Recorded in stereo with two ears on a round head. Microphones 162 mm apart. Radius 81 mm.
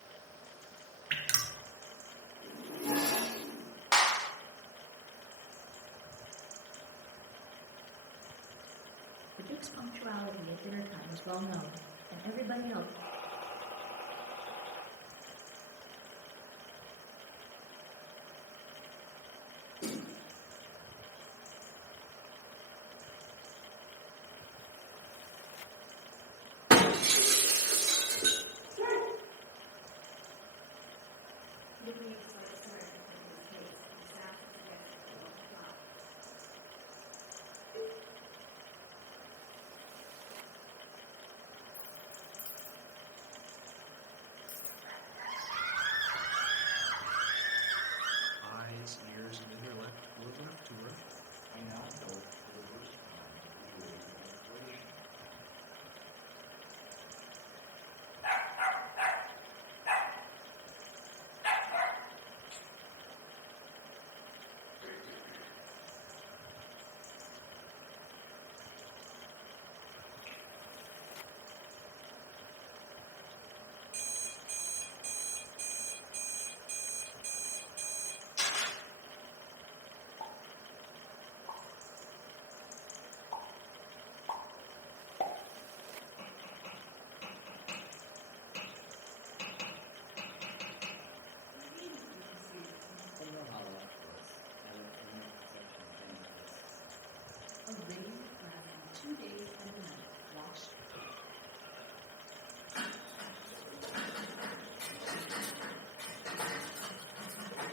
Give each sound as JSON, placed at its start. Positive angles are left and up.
{"t": 1.1, "sound": "dripping", "side_deg": -55, "distance_m": 0.8}
{"t": 2.4, "sound": "a zipper", "side_deg": 30, "distance_m": 3.5}
{"t": 3.9, "sound": "a clap", "side_deg": 5, "distance_m": 1.2}
{"t": 9.4, "sound": "a woman speaking", "side_deg": -60, "distance_m": 1.2}
{"t": 12.9, "sound": "a gunshot", "side_deg": 45, "distance_m": 4.5}
{"t": 19.8, "sound": "a snare drum", "side_deg": 50, "distance_m": 3.5}
{"t": 26.7, "sound": "breaking glass", "side_deg": -60, "distance_m": 1.7}
{"t": 31.8, "sound": "a woman speaking", "side_deg": 55, "distance_m": 2.5}
{"t": 37.7, "sound": "a cowbell", "side_deg": 75, "distance_m": 2.5}
{"t": 41.7, "sound": "keys jangling", "side_deg": 45, "distance_m": 1.8}
{"t": 44.9, "sound": "a scream", "side_deg": -45, "distance_m": 1.2}
{"t": 48.4, "sound": "a man speaking", "side_deg": -80, "distance_m": 0.6}
{"t": 51.5, "sound": "a man speaking", "side_deg": 50, "distance_m": 3.0}
{"t": 58.2, "sound": "a dog barking", "side_deg": 40, "distance_m": 1.5}
{"t": 62.5, "sound": "tearing paper", "side_deg": 30, "distance_m": 0.8}
{"t": 64.8, "sound": "throat clearing", "side_deg": 70, "distance_m": 4.0}
{"t": 70.3, "sound": "a finger snap", "side_deg": 15, "distance_m": 1.2}
{"t": 73.9, "sound": "an alarm clock", "side_deg": -45, "distance_m": 0.8}
{"t": 78.4, "sound": "a camera shutter", "side_deg": 40, "distance_m": 3.5}
{"t": 80.2, "sound": "a pop", "side_deg": 35, "distance_m": 0.9}
{"t": 86.2, "sound": "tapping", "side_deg": 40, "distance_m": 3.5}
{"t": 91.5, "sound": "a woman speaking", "side_deg": 15, "distance_m": 3.0}
{"t": 93.2, "sound": "a man speaking", "side_deg": 40, "distance_m": 0.9}
{"t": 97.7, "sound": "a woman speaking", "side_deg": -20, "distance_m": 1.8}
{"t": 100.9, "sound": "a cough", "side_deg": 80, "distance_m": 3.0}
{"t": 102.7, "sound": "dishes clattering", "side_deg": 55, "distance_m": 3.5}